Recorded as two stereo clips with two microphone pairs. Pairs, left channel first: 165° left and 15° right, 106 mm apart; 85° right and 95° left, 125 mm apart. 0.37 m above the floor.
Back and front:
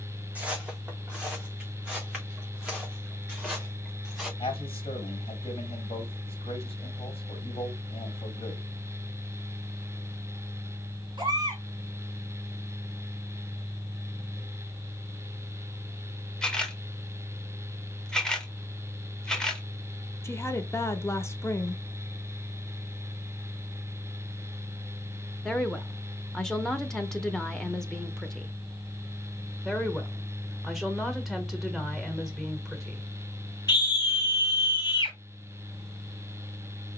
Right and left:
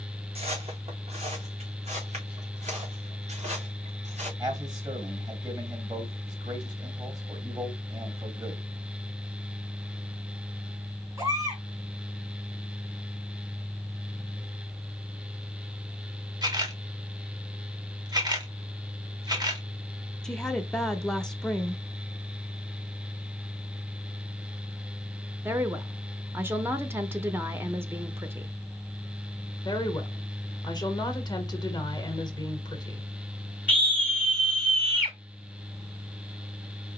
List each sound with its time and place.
0.3 s footsteps: 60° left, 1.5 m; by 4.3 s 70° left, 3.5 m
4.4 s a man speaking: 150° left, 2 m
11.2 s a baby crying: 30° left, 1.9 m
16.4 s a camera shutter: 85° left, 1.2 m
20.2 s a woman speaking: 165° right, 0.9 m
25.4 s a woman speaking: 85° left, 0.8 m
29.6 s a woman speaking: 105° right, 1.4 m
33.7 s a scream: 165° left, 1.4 m